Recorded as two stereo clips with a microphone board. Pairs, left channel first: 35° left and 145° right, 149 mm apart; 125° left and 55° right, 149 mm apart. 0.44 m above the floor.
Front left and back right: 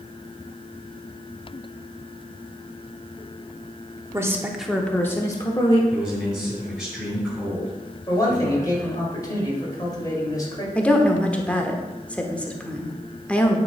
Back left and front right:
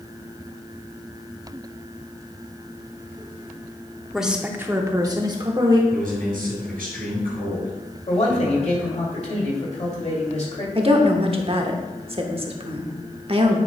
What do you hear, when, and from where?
4.1 s a woman speaking: 140° right, 0.7 m; by 5.8 s 10° right, 1.0 m
5.9 s a man speaking: 60° right, 3 m
8.1 s a man speaking: 95° left, 2 m
10.8 s a woman speaking: 40° right, 0.9 m